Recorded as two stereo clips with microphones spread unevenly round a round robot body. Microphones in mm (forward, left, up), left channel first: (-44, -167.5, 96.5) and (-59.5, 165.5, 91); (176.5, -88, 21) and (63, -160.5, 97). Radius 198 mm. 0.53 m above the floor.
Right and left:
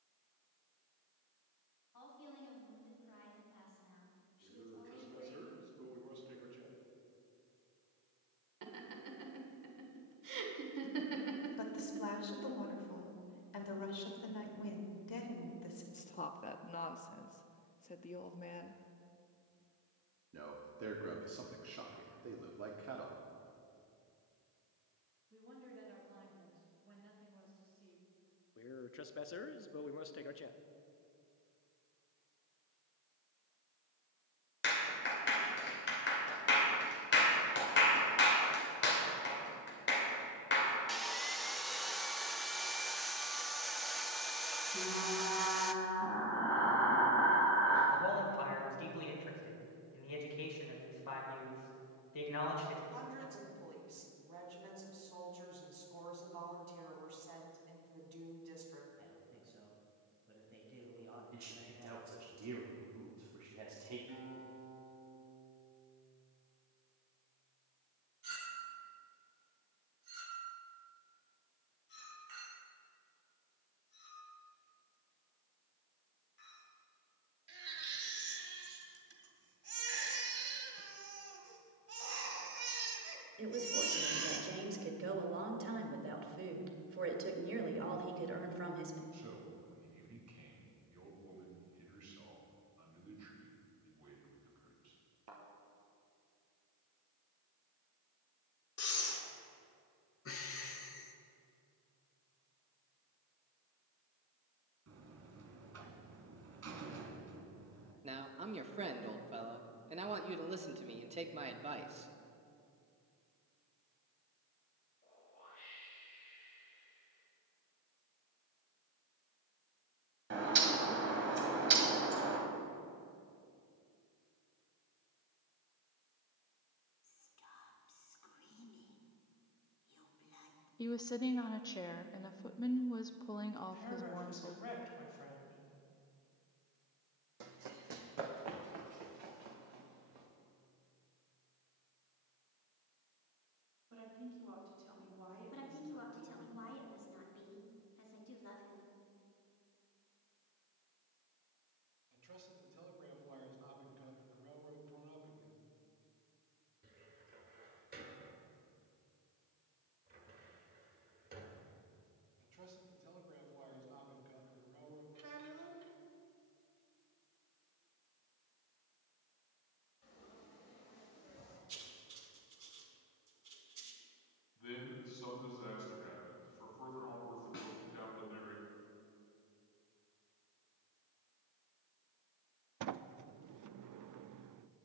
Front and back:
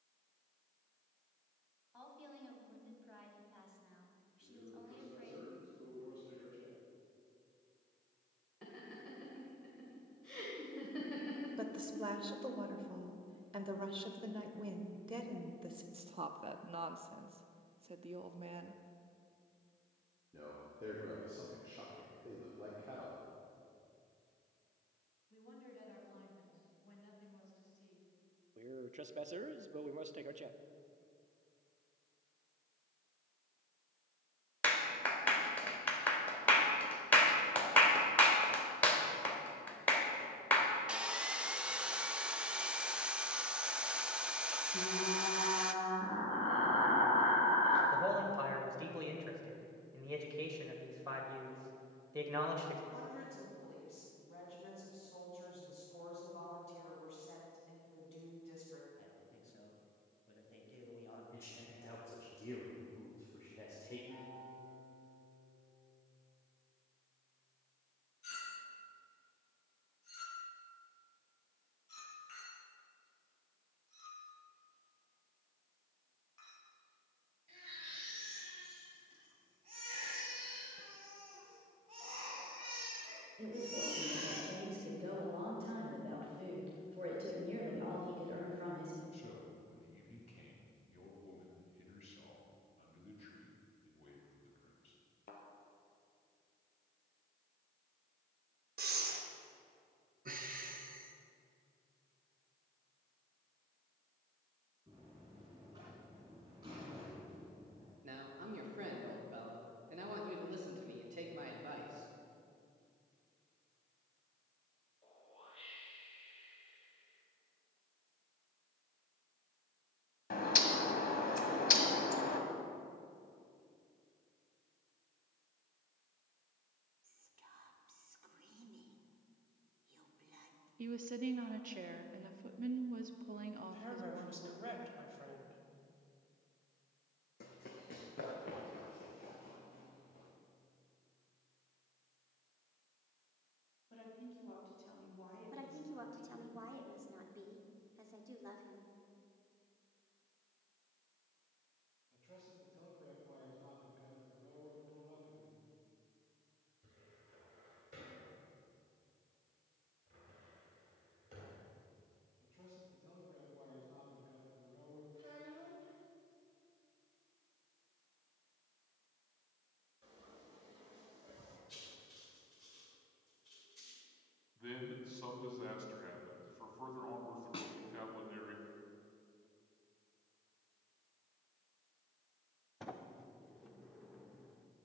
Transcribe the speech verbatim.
All feeling of wounded pride had passed now. She was You're already trusting us, brave. sir? Let's go over to the horse and take our chat. But the splash of the waterfall and the rush of the night wind deadened this. "Stop that nonsense," said the old man. No, their grunt is something shocking. They live like cattle. We wondered at our blindness when nothing was to see. We're trespassers, but we must take our chat. The Holy Fire was deeply interested in the education of these five youths. They acknowledged it. Hundreds of police, regiments of soldiers, and scores of volunteers were sent into the doomed district. I don't think so. But if they do, we ought to They should have picked out such a daring move for Jeunesse taken. It was fortunate that James could go a long time without food, for it took nearly all he could earn from his. So, when evening came, the old woman hid herself under the tree and waited for the prince. Now, I'm your friend, old fellow, and I want you to listen to me and take my advice. Stop screaming. Your blood. He was sitting on a chair, and a footman was pulling off his paragraph warm is silk correct, coat. my friend. But I think you ought to tell me why it But I must think you not ought to tell me be. why it must not be, as I do love him. I trust that the telegraph wire has not been cut and the railroad torn up again. I trust that the telegraph wire has not been cut and the railroad. Child? Then some disaster happened, for further onward for the Fifth Apollinaire.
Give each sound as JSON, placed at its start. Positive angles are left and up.
{"t": 1.9, "sound": "a woman speaking", "azimuth_deg": -55, "distance_m": 4.0}
{"t": 4.4, "sound": "a man speaking", "azimuth_deg": 100, "distance_m": 4.0}
{"t": 8.6, "sound": "laughter", "azimuth_deg": 105, "distance_m": 2.0}
{"t": 11.6, "sound": "a woman speaking", "azimuth_deg": -80, "distance_m": 2.0}
{"t": 15.9, "sound": "a woman speaking", "azimuth_deg": -75, "distance_m": 0.6}
{"t": 20.3, "sound": "a man speaking", "azimuth_deg": 115, "distance_m": 1.3}
{"t": 25.3, "sound": "a woman speaking", "azimuth_deg": 30, "distance_m": 4.0}
{"t": 28.6, "sound": "a man speaking", "azimuth_deg": -90, "distance_m": 0.7}
{"t": 34.6, "sound": "a clap", "azimuth_deg": -30, "distance_m": 2.5}
{"t": 40.9, "sound": "sawing", "azimuth_deg": 5, "distance_m": 0.7}
{"t": 44.7, "sound": "frying", "azimuth_deg": -5, "distance_m": 4.5}
{"t": 47.9, "sound": "a man speaking", "azimuth_deg": -70, "distance_m": 2.5}
{"t": 52.9, "sound": "a woman speaking", "azimuth_deg": 70, "distance_m": 4.0}
{"t": 59.0, "sound": "a man speaking", "azimuth_deg": 30, "distance_m": 3.5}
{"t": 61.3, "sound": "a man speaking", "azimuth_deg": 75, "distance_m": 1.6}
{"t": 64.1, "sound": "a guitar", "azimuth_deg": 90, "distance_m": 5.5}
{"t": 68.2, "sound": "a clink", "azimuth_deg": 60, "distance_m": 4.0}
{"t": 71.9, "sound": "a clink", "azimuth_deg": -25, "distance_m": 4.0}
{"t": 77.5, "sound": "a baby crying", "azimuth_deg": 140, "distance_m": 2.5}
{"t": 83.4, "sound": "a woman speaking", "azimuth_deg": 140, "distance_m": 2.5}
{"t": 89.1, "sound": "a man speaking", "azimuth_deg": 50, "distance_m": 3.5}
{"t": 95.3, "sound": "a thud", "azimuth_deg": 45, "distance_m": 2.5}
{"t": 98.8, "sound": "breathing", "azimuth_deg": -125, "distance_m": 1.7}
{"t": 100.2, "sound": "breathing", "azimuth_deg": -115, "distance_m": 1.2}
{"t": 104.9, "sound": "a buzzer", "azimuth_deg": 140, "distance_m": 2.5}
{"t": 108.0, "sound": "a man speaking", "azimuth_deg": 160, "distance_m": 1.3}
{"t": 115.0, "sound": "a whoosh", "azimuth_deg": -20, "distance_m": 3.5}
{"t": 120.3, "sound": "a bird", "azimuth_deg": 35, "distance_m": 1.6}
{"t": 127.0, "sound": "whispering", "azimuth_deg": -115, "distance_m": 2.0}
{"t": 130.8, "sound": "a woman speaking", "azimuth_deg": -155, "distance_m": 0.7}
{"t": 133.6, "sound": "a woman speaking", "azimuth_deg": -95, "distance_m": 3.5}
{"t": 137.4, "sound": "running footsteps", "azimuth_deg": 70, "distance_m": 1.4}
{"t": 143.9, "sound": "a woman speaking", "azimuth_deg": 50, "distance_m": 3.5}
{"t": 145.5, "sound": "a woman speaking", "azimuth_deg": -60, "distance_m": 1.9}
{"t": 152.1, "sound": "a man speaking", "azimuth_deg": 110, "distance_m": 3.0}
{"t": 156.8, "sound": "a cupboard door", "azimuth_deg": 150, "distance_m": 2.0}
{"t": 162.4, "sound": "a man speaking", "azimuth_deg": 100, "distance_m": 3.5}
{"t": 165.2, "sound": "a child speaking", "azimuth_deg": 130, "distance_m": 2.5}
{"t": 170.0, "sound": "frying", "azimuth_deg": -90, "distance_m": 4.0}
{"t": 171.7, "sound": "writing", "azimuth_deg": 105, "distance_m": 2.5}
{"t": 174.6, "sound": "a man speaking", "azimuth_deg": -55, "distance_m": 4.5}
{"t": 177.5, "sound": "a snare drum", "azimuth_deg": -30, "distance_m": 1.3}
{"t": 182.8, "sound": "a sliding door", "azimuth_deg": 95, "distance_m": 0.5}